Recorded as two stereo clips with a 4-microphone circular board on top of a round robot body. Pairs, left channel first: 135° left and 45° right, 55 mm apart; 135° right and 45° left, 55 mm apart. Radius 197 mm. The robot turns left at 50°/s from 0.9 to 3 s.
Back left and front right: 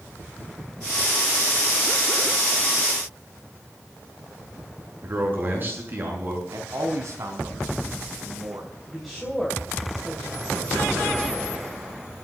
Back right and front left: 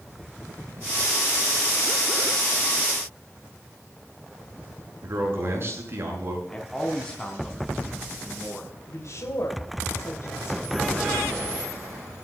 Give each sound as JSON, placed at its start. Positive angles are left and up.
{"t": 5.0, "sound": "a man speaking", "azimuth_deg": 5, "distance_m": 7.0}
{"t": 6.5, "sound": "a man speaking", "azimuth_deg": -60, "distance_m": 3.5}
{"t": 8.9, "sound": "a woman speaking", "azimuth_deg": -140, "distance_m": 3.5}